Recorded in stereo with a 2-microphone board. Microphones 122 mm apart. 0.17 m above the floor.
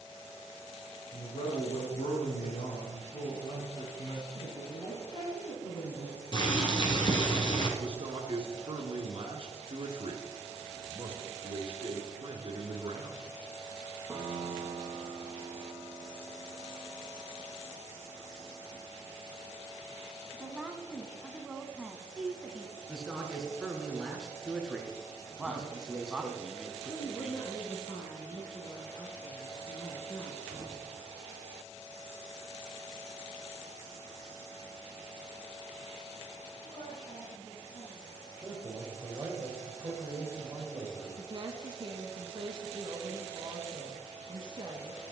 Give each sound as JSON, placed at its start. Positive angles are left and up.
{"t": 1.1, "sound": "a man speaking", "side_deg": 65, "distance_m": 3.5}
{"t": 4.3, "sound": "a woman speaking", "side_deg": 30, "distance_m": 5.0}
{"t": 6.3, "sound": "boiling", "side_deg": 40, "distance_m": 2.5}
{"t": 7.8, "sound": "a man speaking", "side_deg": -50, "distance_m": 1.9}
{"t": 14.1, "sound": "a piano", "side_deg": -20, "distance_m": 2.5}
{"t": 20.3, "sound": "a woman speaking", "side_deg": -5, "distance_m": 1.0}
{"t": 22.9, "sound": "a man speaking", "side_deg": 0, "distance_m": 2.5}
{"t": 25.4, "sound": "a man speaking", "side_deg": -5, "distance_m": 1.3}
{"t": 26.9, "sound": "a woman speaking", "side_deg": 30, "distance_m": 2.0}
{"t": 30.4, "sound": "a gunshot", "side_deg": -15, "distance_m": 4.5}
{"t": 36.6, "sound": "a woman speaking", "side_deg": 40, "distance_m": 3.0}
{"t": 38.4, "sound": "a man speaking", "side_deg": -20, "distance_m": 4.5}
{"t": 41.2, "sound": "a woman speaking", "side_deg": -40, "distance_m": 1.5}